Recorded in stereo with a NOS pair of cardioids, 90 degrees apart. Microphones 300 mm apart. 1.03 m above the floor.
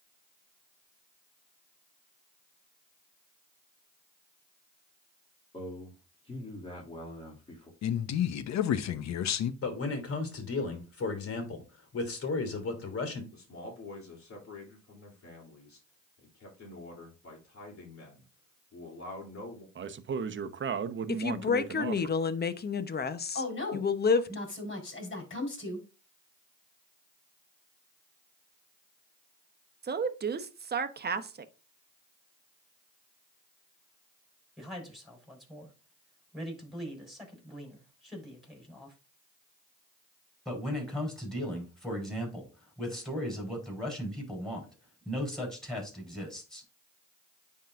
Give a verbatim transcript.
Indeed, everything here seems. But when it comes to dealing, for example, with stories of what the Russian. The small boys are separated from their families and kept in order by tithing men who allowed no. I suppose your crowd wouldn't If you want to break make your an offer. needle in making a dress, Oh no, you will live. To- not so much as that comes to. So deuced sarcastic. She hides herself once more, ready to bleed a second gleaner, should the occasion offer. But when it comes to dealing, for example, with stories of what the Russian people want, no such test exists.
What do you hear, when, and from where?
5.5 s a man speaking: 20° left, 2.5 m
7.8 s a man speaking: 65° left, 0.9 m
9.6 s a man speaking: 50° left, 3 m
13.3 s a man speaking: 50° left, 2.5 m
19.8 s a man speaking: 40° right, 0.9 m
21.1 s a woman speaking: 35° left, 0.9 m
23.4 s a woman speaking: 40° left, 4 m
29.8 s a woman speaking: 35° right, 0.9 m
34.6 s a man speaking: straight ahead, 4 m
40.5 s a man speaking: straight ahead, 4.5 m